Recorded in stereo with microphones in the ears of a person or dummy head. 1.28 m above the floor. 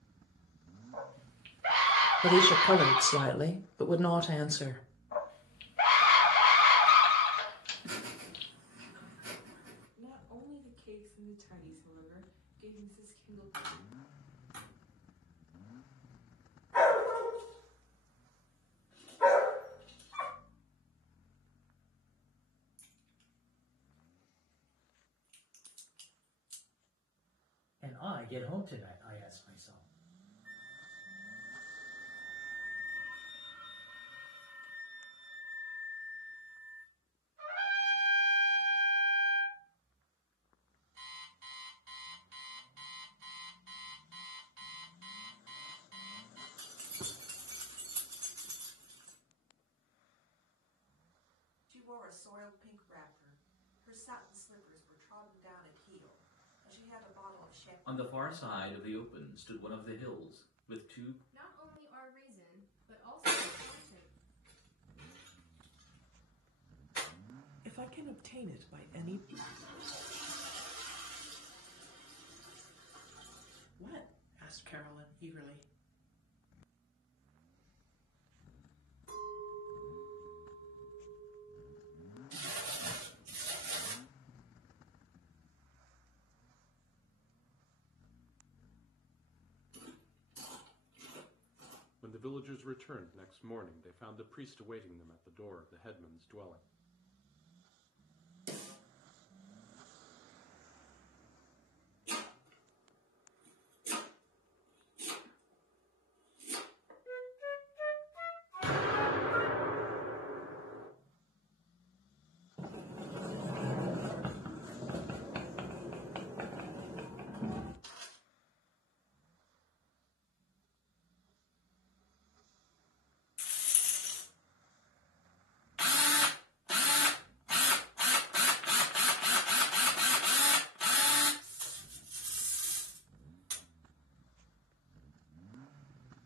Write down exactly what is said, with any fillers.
Alicia coloured slightly, but would not answer. Not only the cakes and the tidies, however, gave Missus Kendall And I get home tonight, I asked myself. She wore a soiled pink wrapper. Her satin slippers were trodden down at heel. She had a bottle of champagne. On the far side of the open stood one of the hills, with two... Not only our reason, but also our If I can obtain it by any... What? Asked Carolyn eagerly. When the villagers returned next morning, they found the priest awaiting them at the door of the headman's dwelling.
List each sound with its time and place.
0.9 s a scream: 35° right (ahead or behind), 0.8 m; by 3.2 s 65° right (ahead or behind), 1.6 m
2.2 s a woman speaking: 10° left (ahead or behind), 0.7 m
5.1 s a scream: 45° left (ahead or behind), 0.7 m
7.7 s laughter: 75° right (ahead or behind), 2.5 m
10.0 s a woman speaking: 85° right, 2.5 m
13.5 s a cupboard door: 80° right, 1.8 m
16.7 s a dog barking: 5° left (ahead or behind), 0.7 m
22.8 s a crack: 50° right (ahead or behind), 1.4 m
27.8 s a man speaking: 10° right (ahead or behind), 1.4 m
30.4 s a flute: 5° right (ahead or behind), 0.6 m
37.4 s a trumpet: 70° right (ahead or behind), 3 m
41.0 s an alarm clock: 65° right (ahead or behind), 1.3 m
46.6 s keys jangling: 25° right (ahead or behind), 0.6 m
51.7 s a woman speaking: 80° right, 3 m
57.9 s a man speaking: 75° left (ahead or behind), 0.8 m
61.3 s a woman speaking: 50° right (ahead or behind), 1.6 m
63.2 s breaking glass: 45° right (ahead or behind), 0.7 m
67.7 s a woman speaking: 45° right (ahead or behind), 0.6 m
69.3 s a toilet flushing: 75° right (ahead or behind), 2 m
73.8 s a woman speaking: 55° right (ahead or behind), 1.0 m
79.1 s a clink: 55° right (ahead or behind), 2.5 m
82.3 s crumpling: 75° right (ahead or behind), 1.9 m
89.7 s chewing: 75° right (ahead or behind), 3 m
92.0 s a man speaking: centre (ahead or behind), 0.6 m
98.5 s a snare drum: 65° right (ahead or behind), 1.5 m
102.1 s chopping: 45° right (ahead or behind), 1.0 m
107.1 s a flute: 15° left (ahead or behind), 0.6 m
108.6 s an explosion: 70° right (ahead or behind), 1.6 m
112.6 s a sliding door: 10° right (ahead or behind), 0.6 m
117.8 s crushing: 70° right (ahead or behind), 3 m
123.4 s a rattle: 40° left (ahead or behind), 0.6 m
125.8 s a drill: centre (ahead or behind), 1.0 m
131.4 s tape being pulled: 70° right (ahead or behind), 2.5 m